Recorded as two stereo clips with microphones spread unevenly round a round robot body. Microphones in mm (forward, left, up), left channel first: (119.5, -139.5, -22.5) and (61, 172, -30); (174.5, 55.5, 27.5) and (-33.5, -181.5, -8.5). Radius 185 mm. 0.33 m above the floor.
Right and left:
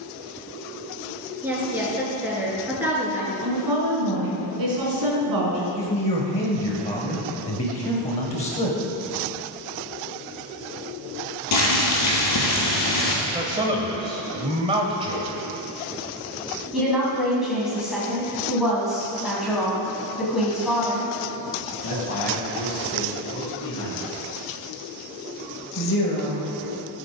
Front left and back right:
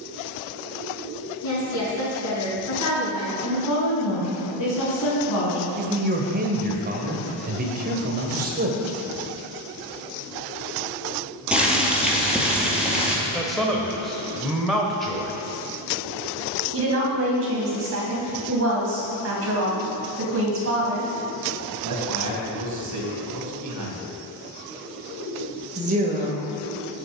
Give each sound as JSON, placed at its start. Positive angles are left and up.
{"t": 1.4, "sound": "a woman speaking", "azimuth_deg": 15, "distance_m": 4.0}
{"t": 3.4, "sound": "a woman speaking", "azimuth_deg": 95, "distance_m": 3.5}
{"t": 5.8, "sound": "a man speaking", "azimuth_deg": -140, "distance_m": 1.2}
{"t": 11.5, "sound": "boiling", "azimuth_deg": -45, "distance_m": 2.5}
{"t": 13.2, "sound": "a man speaking", "azimuth_deg": 150, "distance_m": 0.9}
{"t": 16.7, "sound": "a woman speaking", "azimuth_deg": -170, "distance_m": 2.0}
{"t": 21.8, "sound": "a man speaking", "azimuth_deg": -135, "distance_m": 2.5}
{"t": 25.8, "sound": "a woman speaking", "azimuth_deg": -95, "distance_m": 1.2}